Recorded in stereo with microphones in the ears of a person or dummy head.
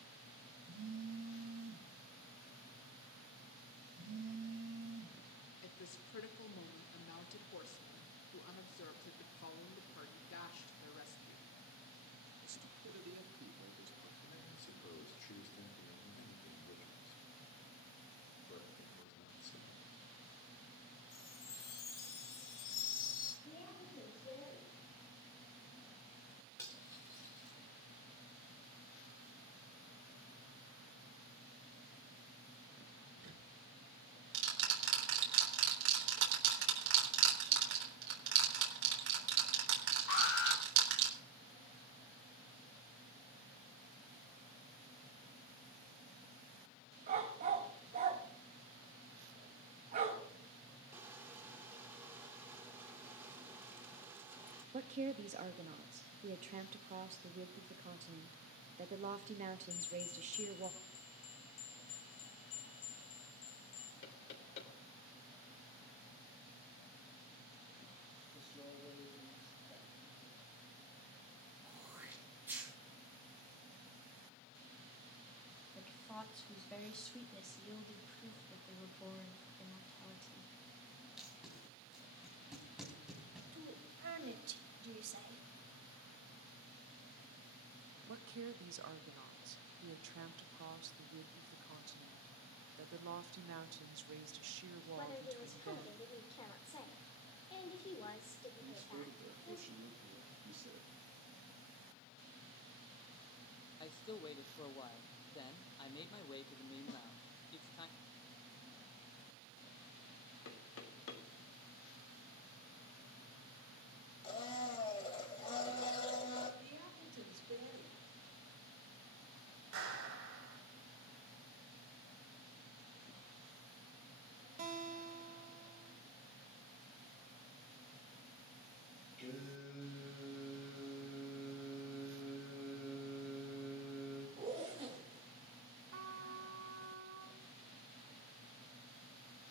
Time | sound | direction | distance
0.6 | a phone buzzing | 70° right (ahead or behind) | 4 m
5.6 | a woman speaking | 65° left (ahead or behind) | 1.6 m
12.4 | a man speaking | 80° right | 1.0 m
14.2 | a man speaking | 55° left (ahead or behind) | 4 m
21.1 | a chime | 60° left (ahead or behind) | 4.5 m
23.4 | a woman speaking | 25° left (ahead or behind) | 8.5 m
26.6 | cutlery clinking | 15° left (ahead or behind) | 1.6 m
33.2 | ticking | 70° right (ahead or behind) | 3.5 m
40.1 | an alarm | 70° left (ahead or behind) | 3.5 m
47.1 | a dog barking | 45° right (ahead or behind) | 2.5 m
50.9 | crushing | 15° right (ahead or behind) | 2.5 m
54.7 | a woman speaking | 35° right (ahead or behind) | 0.5 m
59.7 | a bell | 75° left (ahead or behind) | 1.3 m
64.0 | knocking | 60° left (ahead or behind) | 3.5 m
68.3 | a man speaking | 5° right (ahead or behind) | 3.5 m
71.6 | throat clearing | 15° right (ahead or behind) | 3 m
75.8 | a woman speaking | 5° left (ahead or behind) | 1.5 m
81.2 | tape being pulled | 5° right (ahead or behind) | 4 m
83.5 | a woman speaking | 65° right (ahead or behind) | 3 m
88.1 | a woman speaking | 70° right (ahead or behind) | 0.7 m
95.0 | a woman speaking | 25° left (ahead or behind) | 1.5 m
98.6 | a man speaking | 60° right (ahead or behind) | 1.3 m
103.8 | a man speaking | 25° left (ahead or behind) | 0.5 m
106.9 | a snare drum | 55° left (ahead or behind) | 1.4 m
110.5 | knocking | 75° left (ahead or behind) | 1.9 m
114.2 | a blender | 30° left (ahead or behind) | 2.5 m
116.6 | a woman speaking | 85° right | 3.5 m
119.7 | a clap | 70° right (ahead or behind) | 4 m
124.6 | a guitar | 45° right (ahead or behind) | 1.0 m
129.2 | singing | centre (ahead or behind) | 8 m
134.4 | a zipper | 30° right (ahead or behind) | 1.9 m
135.9 | a trumpet | 65° right (ahead or behind) | 1.5 m